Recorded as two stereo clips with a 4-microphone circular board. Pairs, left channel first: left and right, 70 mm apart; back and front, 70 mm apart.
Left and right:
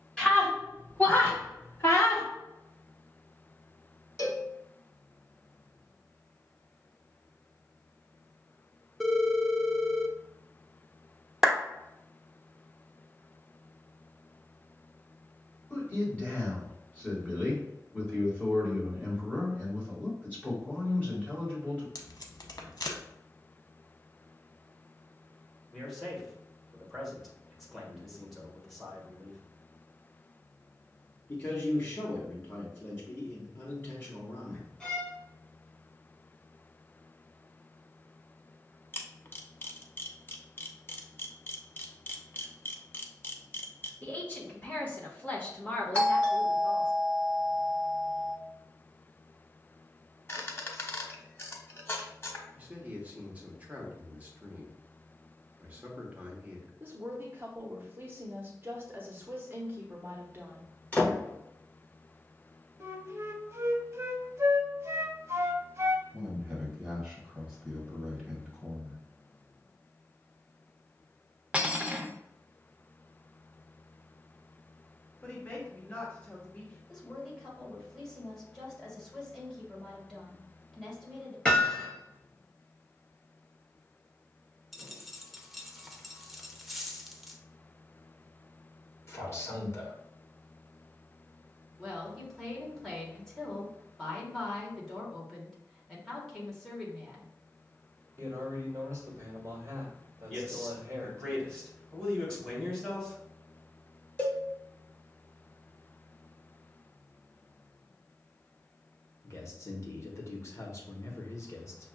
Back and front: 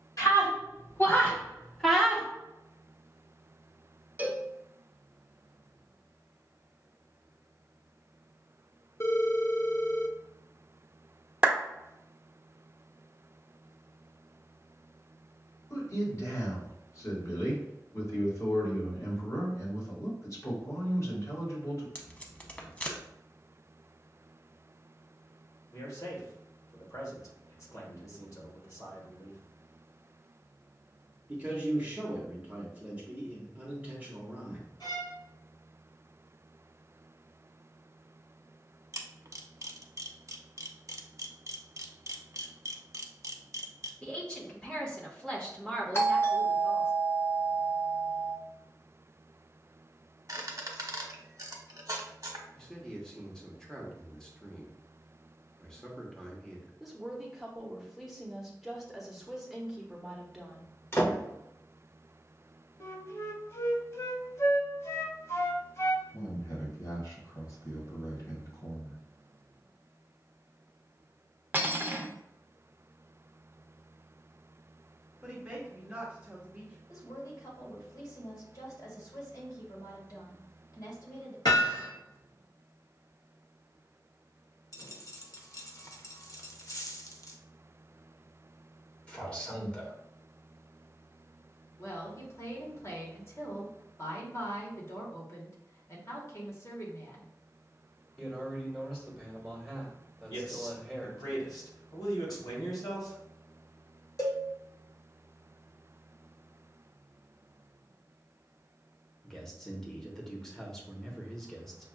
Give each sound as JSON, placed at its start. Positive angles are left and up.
{"t": 0.2, "sound": "a scream", "azimuth_deg": 165, "distance_m": 1.7}
{"t": 4.2, "sound": "a cowbell", "azimuth_deg": 65, "distance_m": 0.7}
{"t": 9.0, "sound": "a phone ringing", "azimuth_deg": 175, "distance_m": 0.6}
{"t": 11.4, "sound": "a clap", "azimuth_deg": -30, "distance_m": 1.0}
{"t": 15.7, "sound": "a man speaking", "azimuth_deg": 150, "distance_m": 2.0}
{"t": 21.9, "sound": "tape being pulled", "azimuth_deg": 110, "distance_m": 0.6}
{"t": 25.7, "sound": "a man speaking", "azimuth_deg": 180, "distance_m": 1.4}
{"t": 31.3, "sound": "a man speaking", "azimuth_deg": 55, "distance_m": 1.0}
{"t": 34.8, "sound": "a violin", "azimuth_deg": 170, "distance_m": 1.2}
{"t": 38.9, "sound": "a camera shutter", "azimuth_deg": 35, "distance_m": 0.5}
{"t": 44.0, "sound": "a woman speaking", "azimuth_deg": 115, "distance_m": 1.1}
{"t": 45.9, "sound": "a doorbell", "azimuth_deg": 155, "distance_m": 1.4}
{"t": 50.3, "sound": "a squeak", "azimuth_deg": 35, "distance_m": 0.9}
{"t": 52.5, "sound": "a man speaking", "azimuth_deg": -110, "distance_m": 0.9}
{"t": 56.8, "sound": "a woman speaking", "azimuth_deg": -80, "distance_m": 1.0}
{"t": 60.9, "sound": "a door slam", "azimuth_deg": 145, "distance_m": 1.1}
{"t": 62.8, "sound": "a flute", "azimuth_deg": -140, "distance_m": 0.5}
{"t": 66.1, "sound": "a man speaking", "azimuth_deg": 180, "distance_m": 1.8}
{"t": 71.5, "sound": "cutlery clinking", "azimuth_deg": -30, "distance_m": 0.5}
{"t": 75.2, "sound": "a woman speaking", "azimuth_deg": 60, "distance_m": 1.0}
{"t": 76.9, "sound": "a woman speaking", "azimuth_deg": 175, "distance_m": 1.9}
{"t": 81.5, "sound": "hammering", "azimuth_deg": 165, "distance_m": 2.0}
{"t": 84.7, "sound": "a dropped coin", "azimuth_deg": -175, "distance_m": 0.6}
{"t": 89.1, "sound": "a man speaking", "azimuth_deg": 110, "distance_m": 1.2}
{"t": 91.8, "sound": "a woman speaking", "azimuth_deg": 175, "distance_m": 1.2}
{"t": 98.2, "sound": "a man speaking", "azimuth_deg": -85, "distance_m": 1.3}
{"t": 100.3, "sound": "a man speaking", "azimuth_deg": 165, "distance_m": 2.0}
{"t": 104.2, "sound": "a cowbell", "azimuth_deg": 155, "distance_m": 0.8}
{"t": 109.2, "sound": "a man speaking", "azimuth_deg": 95, "distance_m": 1.0}